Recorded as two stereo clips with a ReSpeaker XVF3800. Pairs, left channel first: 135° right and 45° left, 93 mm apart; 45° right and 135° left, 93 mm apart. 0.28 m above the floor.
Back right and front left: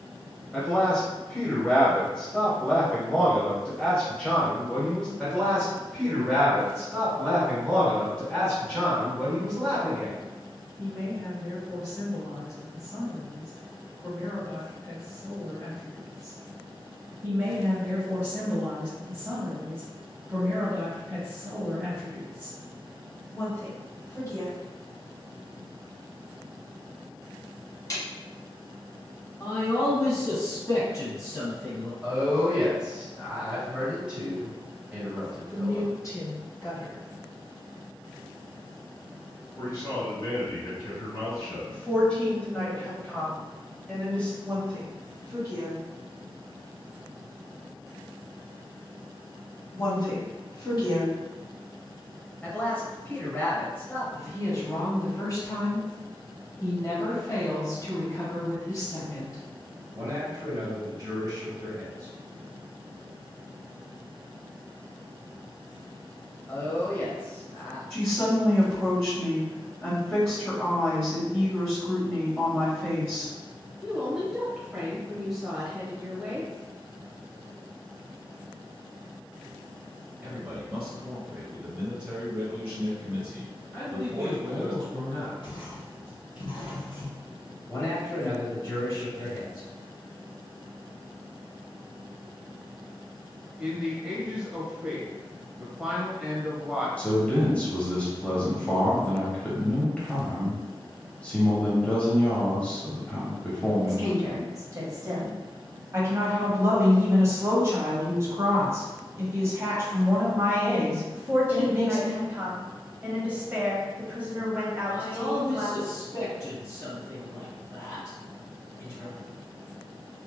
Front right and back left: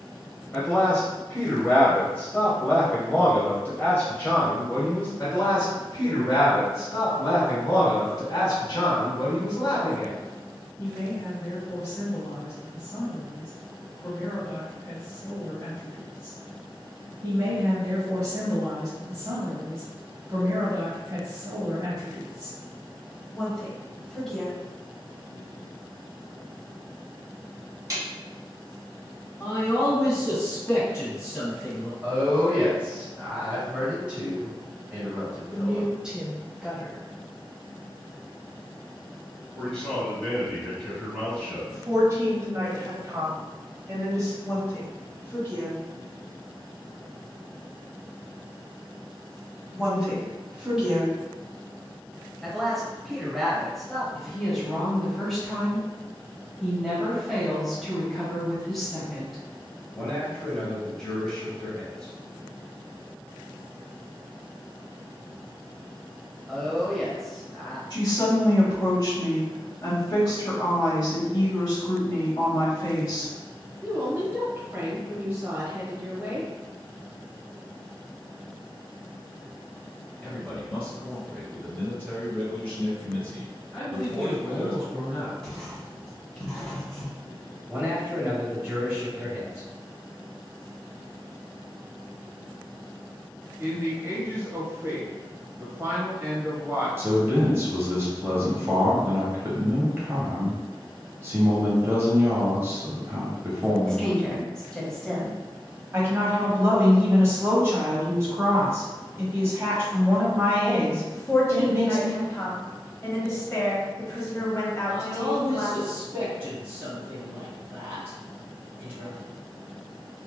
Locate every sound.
0.5 s a man speaking: 80° right, 0.9 m
5.2 s a man speaking: 40° right, 1.9 m
10.8 s a woman speaking: 95° right, 1.7 m
17.2 s a woman speaking: 100° left, 1.1 m
23.3 s a woman speaking: 125° right, 1.3 m
27.9 s a snare drum: straight behind, 1.3 m
29.4 s a man speaking: 90° right, 2.0 m
32.0 s a woman speaking: 100° left, 1.4 m
35.5 s a woman speaking: 145° right, 1.2 m
39.5 s a man speaking: 120° right, 1.4 m
41.7 s a woman speaking: 160° left, 1.5 m
44.4 s a woman speaking: 5° right, 1.2 m
49.7 s a woman speaking: 145° right, 1.5 m
52.4 s a man speaking: 135° right, 1.0 m
54.1 s a woman speaking: 135° right, 1.3 m
59.9 s a man speaking: 35° left, 1.8 m
66.5 s a woman speaking: 125° right, 0.9 m
67.9 s a woman speaking: 85° right, 1.6 m
73.8 s a woman speaking: 125° left, 1.0 m
80.2 s a man speaking: 5° right, 1.2 m
83.7 s a man speaking: 120° right, 1.6 m
85.4 s writing: 125° right, 1.4 m
87.7 s a man speaking: 160° right, 1.5 m
93.6 s a man speaking: 115° left, 1.0 m
97.0 s a man speaking: 165° left, 1.2 m
103.8 s a woman speaking: 35° left, 1.1 m
105.9 s a woman speaking: 90° left, 1.3 m
111.1 s a woman speaking: 10° right, 1.2 m
114.9 s a man speaking: 165° right, 1.5 m